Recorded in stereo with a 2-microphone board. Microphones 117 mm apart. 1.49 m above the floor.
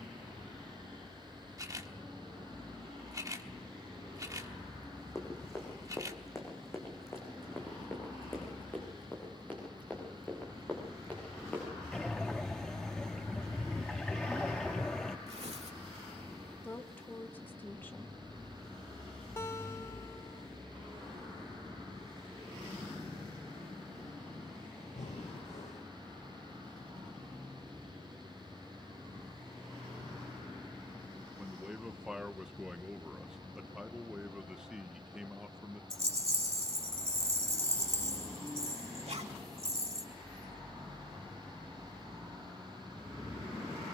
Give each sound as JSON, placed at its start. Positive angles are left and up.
{"t": 1.6, "sound": "a camera shutter", "side_deg": -30, "distance_m": 1.2}
{"t": 5.2, "sound": "running footsteps", "side_deg": 30, "distance_m": 5.0}
{"t": 11.9, "sound": "breathing", "side_deg": 5, "distance_m": 1.1}
{"t": 15.3, "sound": "tearing paper", "side_deg": -60, "distance_m": 3.0}
{"t": 16.6, "sound": "a woman speaking", "side_deg": 15, "distance_m": 1.7}
{"t": 19.4, "sound": "a guitar", "side_deg": 20, "distance_m": 0.7}
{"t": 24.9, "sound": "breathing", "side_deg": 75, "distance_m": 1.3}
{"t": 31.4, "sound": "a man speaking", "side_deg": -5, "distance_m": 0.8}
{"t": 35.9, "sound": "a rattle", "side_deg": -55, "distance_m": 1.7}
{"t": 39.0, "sound": "a zipper", "side_deg": -60, "distance_m": 2.0}